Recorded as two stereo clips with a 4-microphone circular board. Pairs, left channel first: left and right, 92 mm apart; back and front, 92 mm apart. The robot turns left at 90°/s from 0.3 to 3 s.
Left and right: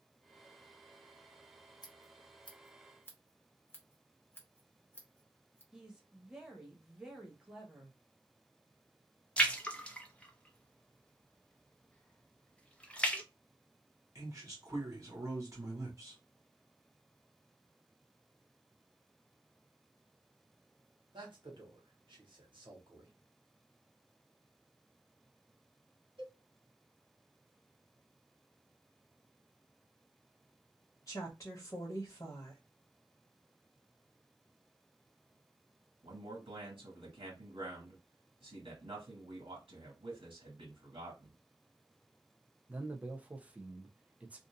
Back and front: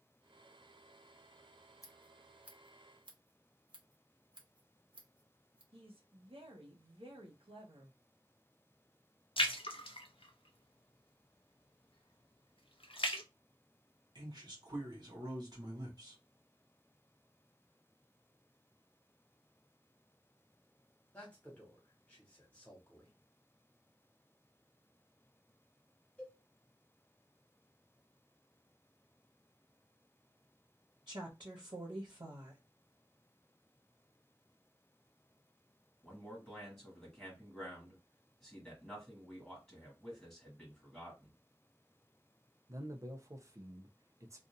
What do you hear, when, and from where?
1.8 s scissors: 130° left, 0.9 m; by 5.6 s 25° left, 0.9 m
5.7 s a woman speaking: 10° right, 1.1 m
9.4 s a splash: 165° left, 0.5 m
14.2 s a man speaking: 40° right, 1.5 m
21.1 s a man speaking: 105° right, 1.5 m
26.2 s a cowbell: 105° right, 1.6 m
31.1 s a woman speaking: 40° left, 1.0 m
36.0 s a man speaking: 100° right, 1.6 m
42.7 s a man speaking: 25° right, 0.6 m